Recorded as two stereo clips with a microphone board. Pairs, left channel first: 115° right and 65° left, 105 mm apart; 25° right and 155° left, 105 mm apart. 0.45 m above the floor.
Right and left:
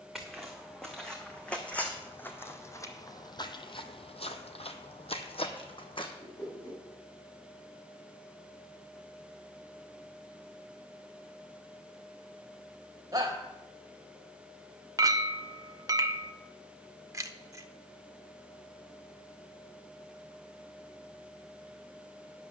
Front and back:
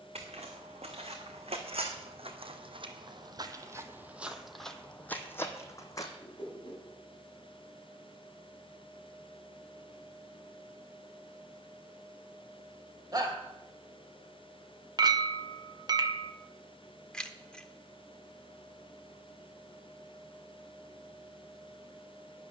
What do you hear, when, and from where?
0.1 s footsteps: 160° left, 2.5 m; by 6.1 s 75° right, 1.6 m
6.2 s a whoosh: 60° right, 3.5 m
13.1 s a shout: 115° left, 2 m
15.0 s a clink: 120° left, 0.6 m
17.1 s keys jangling: 50° left, 0.7 m